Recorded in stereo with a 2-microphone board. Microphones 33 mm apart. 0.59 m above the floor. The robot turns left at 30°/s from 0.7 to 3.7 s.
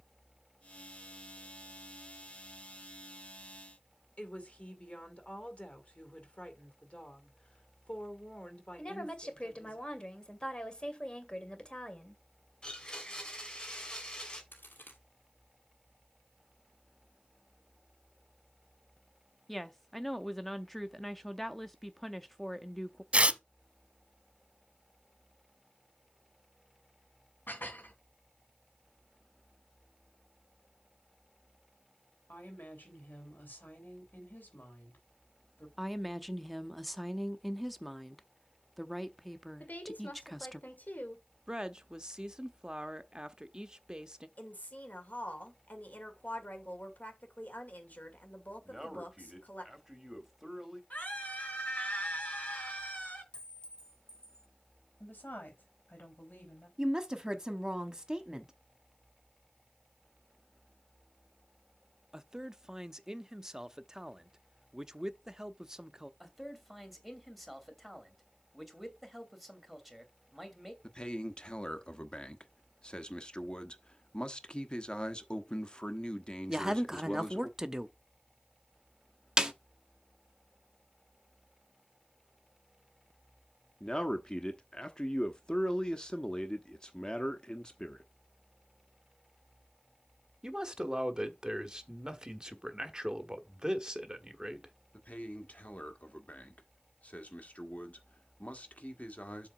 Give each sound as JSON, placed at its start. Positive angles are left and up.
{"t": 4.2, "sound": "a woman speaking", "side_deg": 40, "distance_m": 2.5}
{"t": 8.8, "sound": "a woman speaking", "side_deg": 25, "distance_m": 2.5}
{"t": 12.6, "sound": "a blender", "side_deg": 25, "distance_m": 3.5}
{"t": 14.5, "sound": "a crack", "side_deg": 80, "distance_m": 3.0}
{"t": 19.5, "sound": "a woman speaking", "side_deg": 5, "distance_m": 0.6}
{"t": 23.1, "sound": "tearing paper", "side_deg": -35, "distance_m": 0.6}
{"t": 27.5, "sound": "dishes clattering", "side_deg": 75, "distance_m": 3.0}
{"t": 32.3, "sound": "a woman speaking", "side_deg": 65, "distance_m": 3.0}
{"t": 35.8, "sound": "a woman speaking", "side_deg": 0, "distance_m": 0.6}
{"t": 39.6, "sound": "a woman speaking", "side_deg": 55, "distance_m": 2.0}
{"t": 41.5, "sound": "a woman speaking", "side_deg": -20, "distance_m": 0.7}
{"t": 44.4, "sound": "a woman speaking", "side_deg": 50, "distance_m": 2.5}
{"t": 48.6, "sound": "a man speaking", "side_deg": -5, "distance_m": 2.5}
{"t": 50.9, "sound": "a scream", "side_deg": 45, "distance_m": 4.5}
{"t": 53.3, "sound": "a clink", "side_deg": 30, "distance_m": 1.9}
{"t": 55.0, "sound": "a woman speaking", "side_deg": 65, "distance_m": 4.0}
{"t": 56.8, "sound": "a woman speaking", "side_deg": -15, "distance_m": 1.0}
{"t": 62.1, "sound": "a man speaking", "side_deg": -15, "distance_m": 0.6}
{"t": 66.2, "sound": "a man speaking", "side_deg": 0, "distance_m": 2.5}
{"t": 70.8, "sound": "a man speaking", "side_deg": 25, "distance_m": 1.0}
{"t": 76.5, "sound": "a man speaking", "side_deg": -15, "distance_m": 0.6}
{"t": 79.4, "sound": "a snare drum", "side_deg": -20, "distance_m": 0.9}
{"t": 83.8, "sound": "a man speaking", "side_deg": 25, "distance_m": 0.9}
{"t": 90.4, "sound": "a man speaking", "side_deg": -20, "distance_m": 1.2}
{"t": 94.9, "sound": "a man speaking", "side_deg": 45, "distance_m": 1.7}